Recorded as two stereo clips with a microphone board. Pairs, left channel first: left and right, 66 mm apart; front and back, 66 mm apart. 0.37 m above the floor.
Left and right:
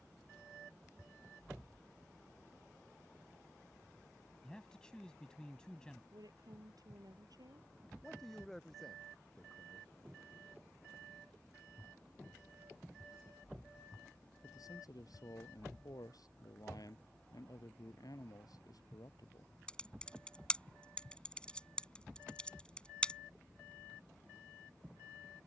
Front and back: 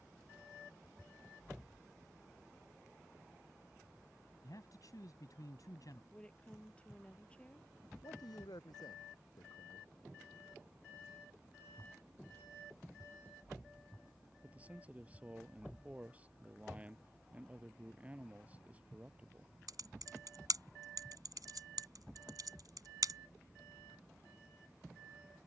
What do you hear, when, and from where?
4.4 s a man speaking: 15° left
6.1 s a woman speaking: 70° right
8.0 s a man speaking: 5° left
14.4 s a man speaking: 110° left
19.7 s typing on a keyboard: 165° left